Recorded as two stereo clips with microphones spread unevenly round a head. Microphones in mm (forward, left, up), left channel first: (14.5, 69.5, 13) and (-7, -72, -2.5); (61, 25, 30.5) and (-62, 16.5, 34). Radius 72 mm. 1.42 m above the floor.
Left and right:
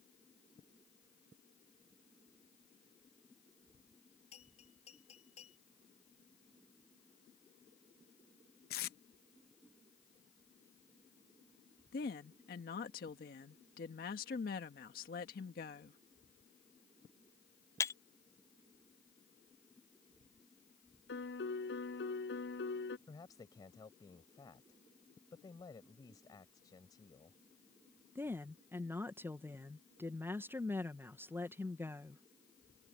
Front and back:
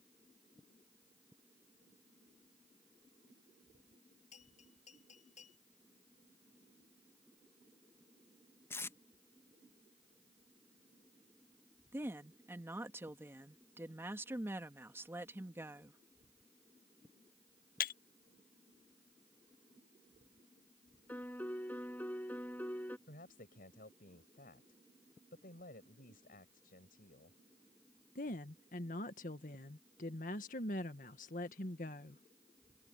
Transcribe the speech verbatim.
Then, and not till then, did Master Meadow Mouse let him go. Perhaps they can't help being fat, but they might at least act genteel. Then, and not till then, did Master Meadow Mouse let him go.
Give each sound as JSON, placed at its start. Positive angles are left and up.
{"t": 4.3, "sound": "a bell", "azimuth_deg": 35}
{"t": 8.7, "sound": "tape being pulled", "azimuth_deg": 75}
{"t": 11.9, "sound": "a woman speaking", "azimuth_deg": 110}
{"t": 17.8, "sound": "breaking glass", "azimuth_deg": 10}
{"t": 21.1, "sound": "a piano", "azimuth_deg": 80}
{"t": 23.1, "sound": "a man speaking", "azimuth_deg": 15}
{"t": 28.1, "sound": "a woman speaking", "azimuth_deg": -25}